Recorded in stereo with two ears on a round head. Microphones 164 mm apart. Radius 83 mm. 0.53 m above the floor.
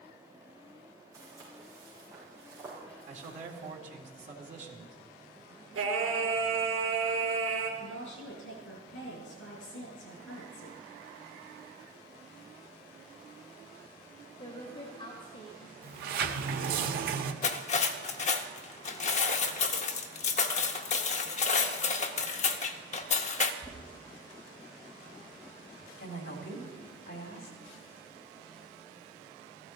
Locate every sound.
1.1 s footsteps: 20° right (ahead or behind), 5.5 m; by 3.7 s 15° right (ahead or behind), 8 m
3.1 s a man speaking: 45° right (ahead or behind), 1.9 m
5.8 s singing: 85° right, 3 m
7.8 s a woman speaking: 75° left (ahead or behind), 6 m
14.4 s a woman speaking: 30° left (ahead or behind), 1.2 m
15.8 s a sliding door: 55° right (ahead or behind), 1.1 m
17.4 s cutlery clinking: 40° left (ahead or behind), 0.7 m
23.6 s knocking: 5° left (ahead or behind), 3 m
26.0 s a woman speaking: 60° left (ahead or behind), 2.5 m